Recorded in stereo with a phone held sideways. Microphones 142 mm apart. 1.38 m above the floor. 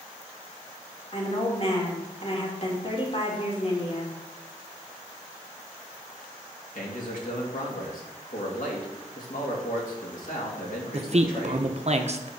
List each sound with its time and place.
1.1 s a woman speaking: 45° left (ahead or behind), 2.5 m
6.8 s a man speaking: 65° left (ahead or behind), 2.5 m
10.9 s a man speaking: 50° right (ahead or behind), 0.9 m